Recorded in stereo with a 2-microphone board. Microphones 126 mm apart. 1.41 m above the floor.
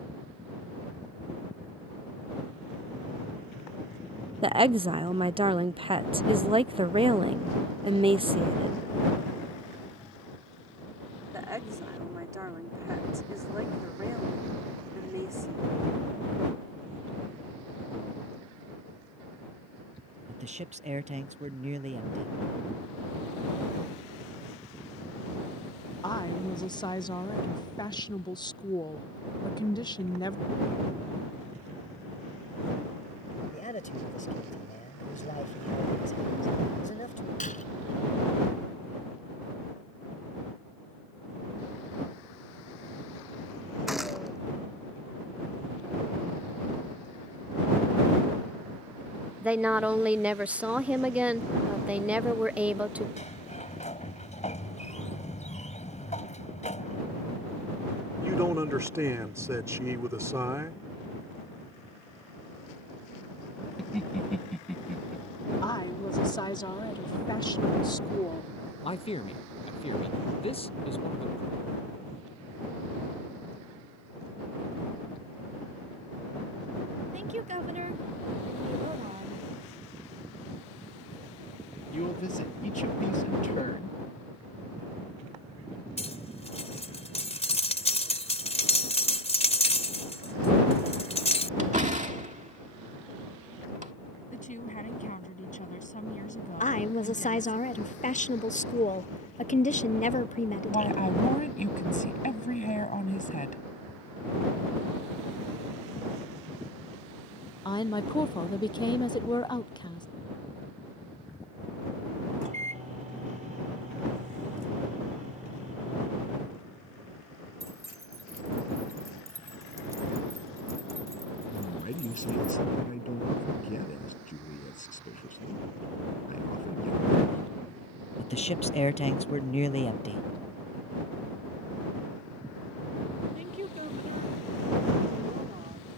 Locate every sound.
4.4 s a woman speaking: 45° right (ahead or behind)
11.3 s a woman speaking: 25° right (ahead or behind)
20.3 s a man speaking: 65° right (ahead or behind)
26.0 s a woman speaking: 35° left (ahead or behind)
33.5 s a man speaking: 85° left
37.4 s breaking glass: 85° left
43.9 s a gunshot: centre (ahead or behind)
49.4 s a woman speaking: 10° right (ahead or behind)
53.2 s a sliding door: 65° left (ahead or behind)
58.2 s a man speaking: 20° right (ahead or behind)
63.8 s laughter: centre (ahead or behind)
65.6 s a woman speaking: 35° left (ahead or behind)
68.8 s a man speaking: 50° left (ahead or behind)
77.1 s a woman speaking: 70° right (ahead or behind)
81.9 s a man speaking: 75° left (ahead or behind)
86.0 s cutlery clinking: 55° left (ahead or behind)
91.6 s a door slam: 75° right (ahead or behind)
94.3 s a woman speaking: 80° left
96.6 s a woman speaking: 75° left (ahead or behind)
100.7 s a woman speaking: 80° left
107.7 s a woman speaking: 35° left (ahead or behind)
112.4 s a microwave: 85° right
117.6 s keys jangling: 25° right (ahead or behind)
121.5 s a man speaking: 90° left
128.2 s a man speaking: 60° left (ahead or behind)
133.3 s a woman speaking: 75° right (ahead or behind)